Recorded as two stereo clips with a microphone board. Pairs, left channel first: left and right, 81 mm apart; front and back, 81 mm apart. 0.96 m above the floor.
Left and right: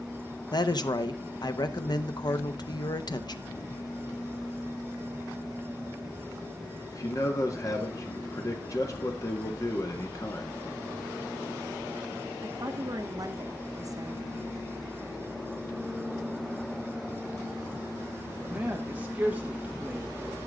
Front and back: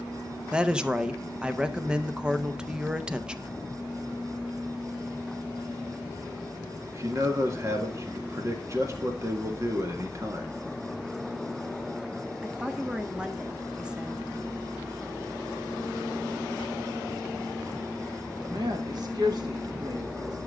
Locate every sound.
0.5 s a woman speaking: 100° left, 0.7 m
6.9 s a man speaking: 130° left, 1.7 m
12.4 s a woman speaking: 105° right, 1.0 m
18.4 s a woman speaking: 160° right, 1.7 m